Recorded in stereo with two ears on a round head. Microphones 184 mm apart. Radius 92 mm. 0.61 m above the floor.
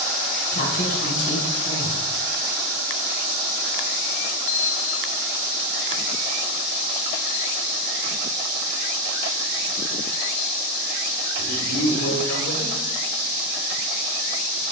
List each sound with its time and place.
0.5 s a woman speaking: 40° left (ahead or behind), 6.5 m
4.5 s a bell: 35° left (ahead or behind), 2 m
11.4 s a man speaking: 75° left (ahead or behind), 6 m